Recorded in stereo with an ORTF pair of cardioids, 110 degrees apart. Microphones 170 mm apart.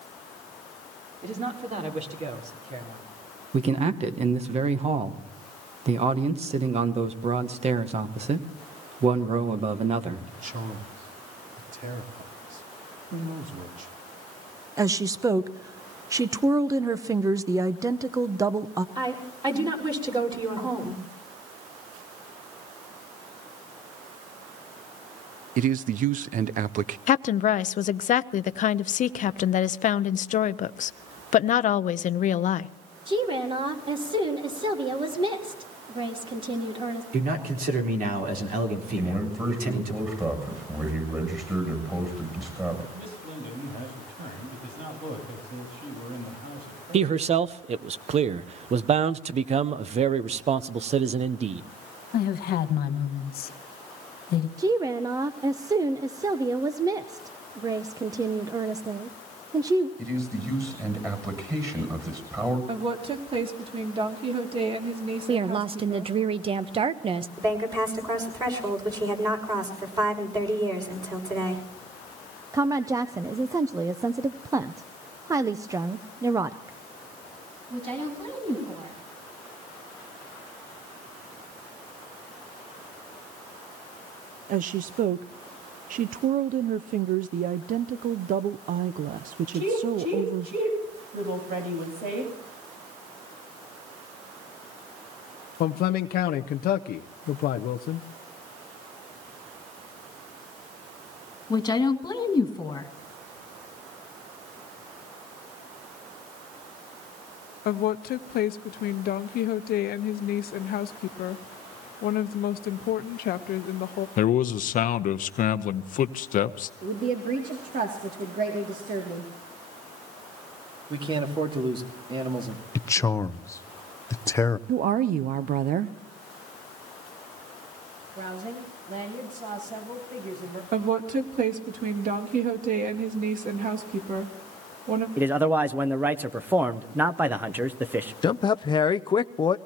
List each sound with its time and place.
1.2 s a man speaking: 45° right, 3 m
3.5 s a man speaking: 40° right, 1.4 m
10.3 s a man speaking: 50° right, 3 m
14.8 s a woman speaking: 20° right, 0.8 m
18.9 s a woman speaking: 25° right, 5 m
25.6 s a man speaking: 50° right, 0.6 m
27.1 s a woman speaking: 50° left, 0.7 m
33.1 s a woman speaking: 30° right, 3.5 m
37.1 s a man speaking: 60° right, 4 m
39.0 s a man speaking: 20° right, 8.5 m
42.9 s a man speaking: 65° right, 8.5 m
46.9 s a man speaking: 40° right, 0.8 m
52.1 s a woman speaking: 65° left, 1.5 m
54.6 s a woman speaking: 20° right, 0.8 m
60.0 s a man speaking: 20° right, 7 m
62.7 s a woman speaking: 35° right, 2.5 m
65.3 s a woman speaking: 35° right, 1.0 m
67.4 s a woman speaking: 25° right, 6 m
72.5 s a woman speaking: 20° right, 0.7 m
77.7 s a woman speaking: 35° right, 10 m
84.5 s a woman speaking: 55° right, 0.5 m
89.5 s a woman speaking: 70° right, 8.5 m
95.6 s a man speaking: 65° left, 0.7 m
101.5 s a woman speaking: 20° left, 2 m
107.7 s a woman speaking: 65° left, 0.9 m
114.2 s a man speaking: 55° left, 0.8 m
116.8 s a woman speaking: 55° right, 2.5 m
120.9 s a man speaking: 30° right, 2.5 m
122.8 s a man speaking: 15° left, 0.7 m
124.7 s a woman speaking: 60° right, 0.7 m
128.2 s a woman speaking: 50° right, 9.5 m
130.7 s a woman speaking: 50° right, 2.5 m
135.2 s a man speaking: 10° right, 0.8 m
138.2 s a man speaking: 25° left, 0.5 m